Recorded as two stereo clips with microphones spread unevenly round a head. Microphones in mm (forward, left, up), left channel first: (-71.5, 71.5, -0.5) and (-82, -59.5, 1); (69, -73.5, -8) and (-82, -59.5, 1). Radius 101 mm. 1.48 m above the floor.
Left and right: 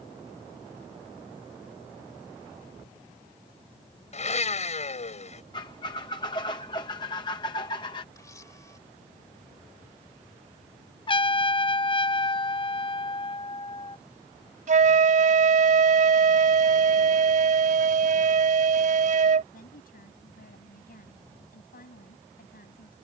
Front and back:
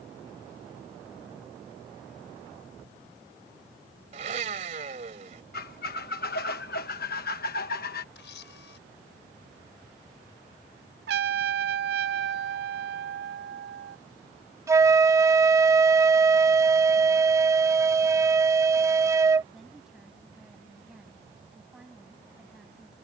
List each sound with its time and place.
4.1 s a blender: 115° left
5.5 s a squeak: 20° left
8.2 s a camera shutter: 10° left
11.1 s a trumpet: 140° left
14.7 s a flute: 115° right
19.5 s a woman speaking: 90° left